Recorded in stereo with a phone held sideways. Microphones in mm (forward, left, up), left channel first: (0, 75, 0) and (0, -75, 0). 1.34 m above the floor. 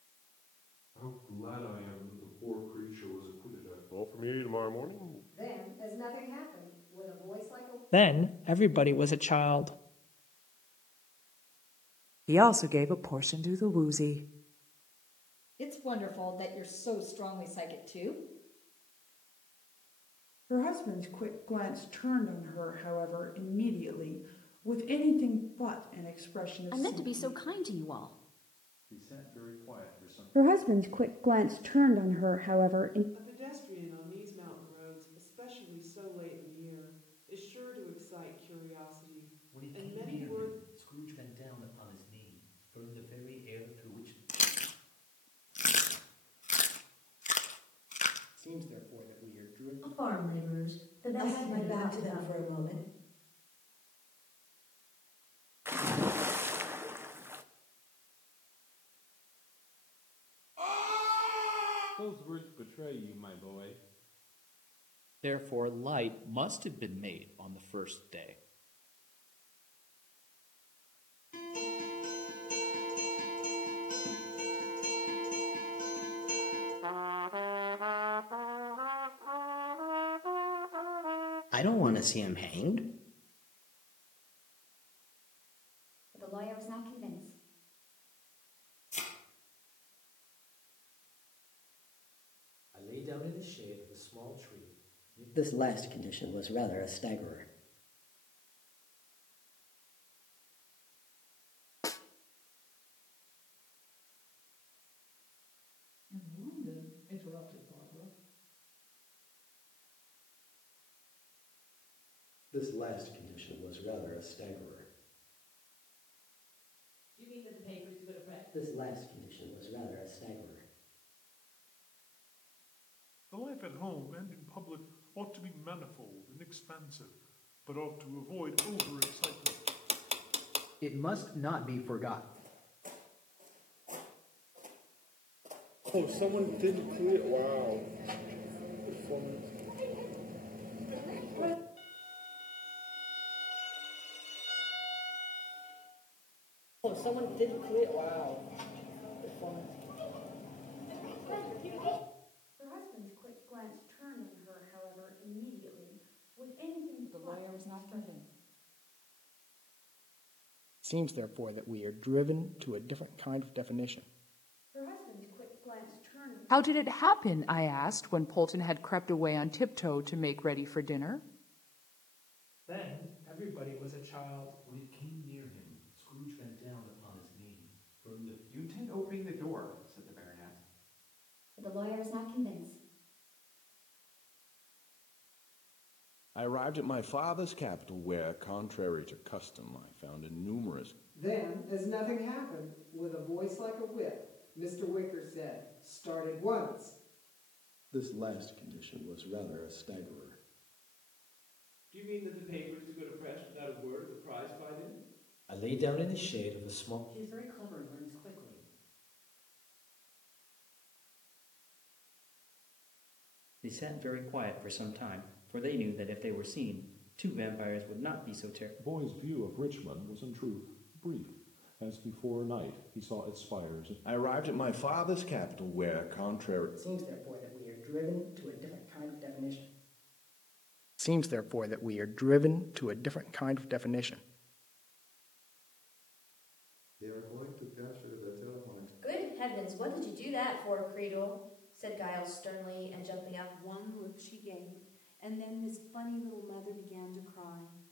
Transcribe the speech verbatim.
How glad I am that the poor creature was acquitted. All for me tomorrow morning. Then, as nothing happened, with a voice like a... Then, everybody was a child. He also gave a portion to the woozy. It's wonderful that you're so strongly psychic, too. Her husband's quick glance turned on her, however, immediately, with anything but an expression of I meant sympathy. To be so kind to you all. He sat very quiet for some Her husband's quick glance turned on her, however, in... A pedestrian on these mountain roads, especially so late in the year, is sure to excite curiosity. When he came near him, Scrooge bent down upon his knee, furling the very air through which... Seems, therefore, that we are driven... Farm laborers. The I had my back to them for a moment. Those words betray you, my boy. Therefore, light must have been made on the first day. I don't want to see him hanged. But the lawyer was not convinced. I lay down in the shade of a small tree. This last condition was rather a staggerer. Wounded, interrupted Barbara. This last condition was rather a staggerer. Do you mean that the paper's too good a press? This last condition was rather a staggerer. The life at home and in public ought to be manifold and expansive, but ought to avoid over-excitement. It must not be forgotten. Oh, someone did clear. Wow. Performance. Oh, someone did clear. Wow. Performance. Her husband's quick glance turned on her, however, immediately, with anything. The lawyer was not convinced. Seems, therefore, that we are driven to a different kind of definition. Her husband's quick glance turned. How did it happen? I asked when Polton had crept away on tiptoe to make ready for dinner. Then everybody was a child. When it came near him, Scrooge bent down upon his knee. From the you intend opening the door, said the baronet. But the lawyer is not convinced. I arrived at my father's capital where, contrary to custom, I found a numerous... Then, as nothing happened, with a voice like a whip, Mister Wicker said, "Start at once." This last condition was rather a staggerer. Do you mean that the papers are going to press without a word of the prize fight in? I lay down in the shade of a small... She's very clever and learns quickly. They sat very quiet for some time, for they knew that if they were seen, two vampires would not be so terrible. The boy's view of Richmond was in truth brief. As before night, he saw its spires. I arrived at my father's capital where, contrary... It seems, therefore, that we are driven to a different kind of definition. Seems, therefore, that we are driven to a different kind of definition. They are going to capture the telephone. Good heavens, what did you do that for, Creedle? Said Giles sternly, and jumping up. One look she gave, and then this funny little mother began to cry.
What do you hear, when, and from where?
0.9 s a man speaking: 50° left (ahead or behind), 5 m; by 3.8 s 25° left (ahead or behind), 4.5 m
3.9 s a man speaking: 35° left (ahead or behind), 1.0 m
5.3 s a woman speaking: 25° left (ahead or behind), 9 m
7.9 s a woman speaking: 60° left (ahead or behind), 0.5 m
12.3 s a woman speaking: 20° right (ahead or behind), 0.6 m
15.6 s a woman speaking: 50° left (ahead or behind), 2.5 m
20.5 s a woman speaking: 75° left (ahead or behind), 2.5 m
26.7 s a woman speaking: 30° left (ahead or behind), 1.2 m
28.9 s a man speaking: 25° left (ahead or behind), 3 m
30.4 s a woman speaking: 70° right (ahead or behind), 0.6 m
33.1 s a woman speaking: 45° right (ahead or behind), 3.5 m
39.5 s a man speaking: 85° left, 5.5 m
44.3 s chewing: 60° left (ahead or behind), 1.0 m
48.4 s a man speaking: 65° right (ahead or behind), 2.5 m
49.8 s a woman speaking: 20° left (ahead or behind), 7.5 m
51.2 s a woman speaking: 85° left, 6.5 m
55.6 s a splash: 15° right (ahead or behind), 0.9 m
60.6 s a scream: 55° right (ahead or behind), 3 m
62.0 s a man speaking: 30° left (ahead or behind), 1.1 m
65.2 s a man speaking: 60° right (ahead or behind), 0.7 m
71.3 s a guitar: 70° left (ahead or behind), 5 m
76.8 s a trumpet: 35° right (ahead or behind), 0.5 m
81.5 s a man speaking: 70° left (ahead or behind), 1.1 m
86.1 s a woman speaking: 5° left (ahead or behind), 7 m
88.9 s a thud: 55° left (ahead or behind), 3.5 m
92.7 s a man speaking: 20° right (ahead or behind), 4 m
95.3 s a man speaking: 70° left (ahead or behind), 1.5 m
101.8 s a snare drum: 25° left (ahead or behind), 0.5 m
106.1 s a woman speaking: 5° right (ahead or behind), 9.5 m
112.5 s a man speaking: 75° left (ahead or behind), 5 m
117.2 s a man speaking: 55° left (ahead or behind), 7.5 m
118.5 s a man speaking: 75° left (ahead or behind), 4 m
123.3 s a man speaking: 10° left (ahead or behind), 2.0 m
128.6 s ticking: 45° right (ahead or behind), 1.0 m
130.8 s a man speaking: 5° left (ahead or behind), 1.4 m
132.3 s footsteps: 70° right (ahead or behind), 4.5 m; by 136.9 s 45° right (ahead or behind), 1.9 m
135.9 s a microwave: 80° right, 1.2 m
141.8 s a violin: 55° left (ahead or behind), 1.8 m
146.8 s a microwave: 60° left (ahead or behind), 1.8 m
152.6 s a woman speaking: 20° right (ahead or behind), 6 m
157.1 s a woman speaking: 35° right (ahead or behind), 2.5 m
160.8 s a man speaking: 45° right (ahead or behind), 0.5 m
164.7 s a woman speaking: 85° left, 6.5 m
166.5 s a woman speaking: 25° left (ahead or behind), 0.6 m
172.7 s a woman speaking: 20° left (ahead or behind), 5.5 m
174.6 s a man speaking: 45° left (ahead or behind), 6.5 m
178.5 s a man speaking: 5° right (ahead or behind), 9.5 m
181.6 s a woman speaking: 35° right (ahead or behind), 6.5 m
186.3 s a man speaking: 45° left (ahead or behind), 0.8 m
191.2 s a woman speaking: 45° left (ahead or behind), 10 m
197.9 s a man speaking: 35° right (ahead or behind), 1.7 m
201.9 s a man speaking: 75° right (ahead or behind), 4.5 m
205.5 s a man speaking: 50° left (ahead or behind), 2.5 m
207.1 s a man speaking: 5° left (ahead or behind), 4 m
213.6 s a man speaking: 70° right (ahead or behind), 1.8 m
218.8 s a man speaking: 50° right (ahead or behind), 1.1 m
224.1 s a man speaking: 60° left (ahead or behind), 1.6 m
226.8 s a man speaking: 25° right (ahead or behind), 4.5 m
231.0 s a man speaking: centre (ahead or behind), 0.5 m
237.0 s a man speaking: 75° right (ahead or behind), 4 m
239.0 s a woman speaking: 80° left, 5.5 m
243.5 s a woman speaking: 60° left (ahead or behind), 3.5 m